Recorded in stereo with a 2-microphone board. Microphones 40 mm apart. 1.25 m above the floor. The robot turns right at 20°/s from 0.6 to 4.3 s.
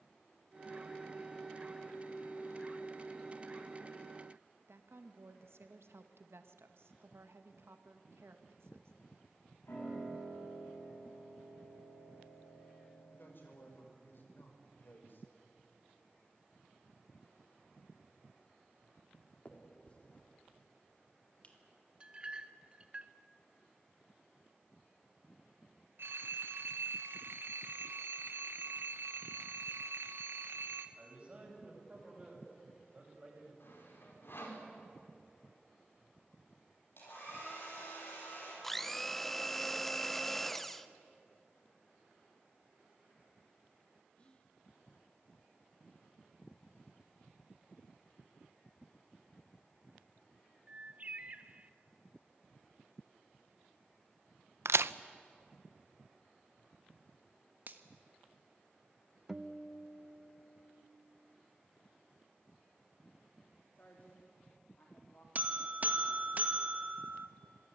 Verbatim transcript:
Back on board, the sailors helped divest us of our heavy copper carapaces. Don't you worry about these commonplace. I reside in the proper manner. That's right. Sergeant, I have lost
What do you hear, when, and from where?
4.7 s a woman speaking: 75° right (ahead or behind), 1.8 m
9.7 s a piano: 50° left (ahead or behind), 10 m
13.2 s a man speaking: 55° left (ahead or behind), 5 m
19.4 s a finger snap: 30° left (ahead or behind), 2.5 m
22.0 s a clink: 25° right (ahead or behind), 1.0 m
26.0 s a phone ringing: 65° right (ahead or behind), 1.3 m
31.0 s a man speaking: 30° right (ahead or behind), 7 m
33.6 s sawing: 60° left (ahead or behind), 4.5 m
37.0 s a hair dryer: 60° left (ahead or behind), 9.5 m
38.6 s a blender: 5° left (ahead or behind), 0.8 m
44.2 s whispering: 25° left (ahead or behind), 0.9 m
50.7 s a bird: 35° right (ahead or behind), 1.0 m
54.6 s a crack: 80° right, 0.6 m
57.7 s a finger snap: 45° right (ahead or behind), 1.5 m
59.3 s a guitar: 10° right (ahead or behind), 0.8 m
63.7 s a woman speaking: 45° left (ahead or behind), 3 m
65.3 s a buzzer: 40° right (ahead or behind), 1.7 m